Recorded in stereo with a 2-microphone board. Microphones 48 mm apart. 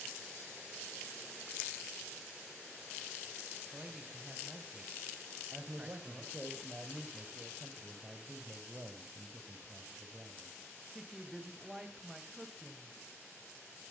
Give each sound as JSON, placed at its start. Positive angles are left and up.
{"t": 3.7, "sound": "a man speaking", "side_deg": -20, "distance_m": 1.8}
{"t": 5.5, "sound": "a man speaking", "side_deg": -35, "distance_m": 1.6}
{"t": 10.9, "sound": "a woman speaking", "side_deg": -10, "distance_m": 1.4}